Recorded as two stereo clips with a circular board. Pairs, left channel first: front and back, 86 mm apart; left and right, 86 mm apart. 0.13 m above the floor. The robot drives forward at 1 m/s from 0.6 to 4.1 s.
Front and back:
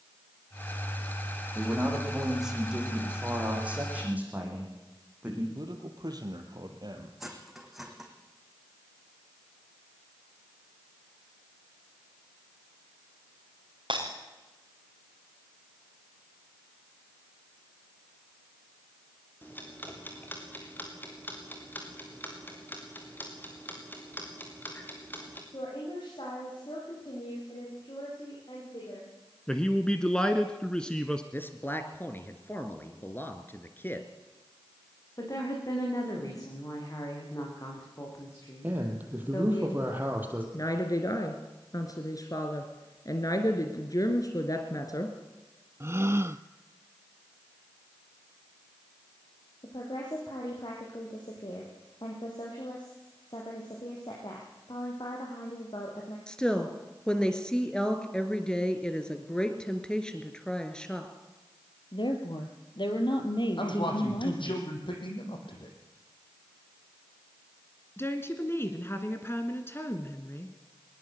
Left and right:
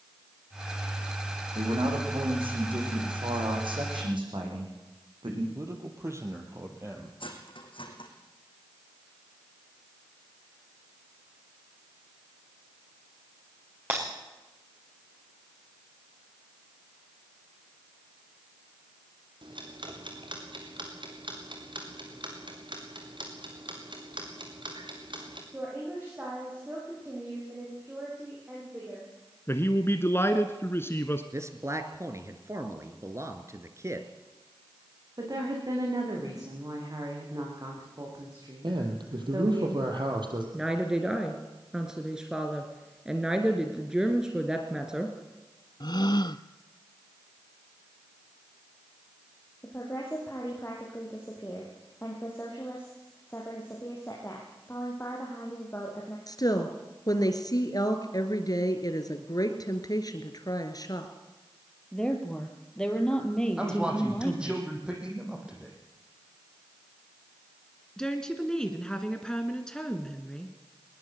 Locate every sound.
1.6 s a man speaking: 90° right, 7 m; by 5.5 s 110° right, 7.5 m
5.5 s a man speaking: 145° right, 3 m
7.2 s cutlery clinking: 90° left, 3.5 m
13.9 s breaking glass: 155° right, 5 m
19.4 s ticking: 70° right, 5 m
25.5 s a woman speaking: 20° right, 8 m
29.5 s a man speaking: 70° left, 1.1 m
31.3 s a man speaking: 55° right, 2 m
35.2 s a woman speaking: 45° right, 9 m
38.6 s a man speaking: 110° right, 4.5 m
40.5 s a woman speaking: 10° right, 2 m
45.8 s a gasp: 120° left, 0.7 m
49.6 s a woman speaking: 25° left, 4.5 m
56.3 s a woman speaking: 80° left, 2.5 m
61.9 s a woman speaking: 10° left, 3 m
63.6 s a man speaking: 10° right, 5 m
68.0 s a woman speaking: 15° left, 1.8 m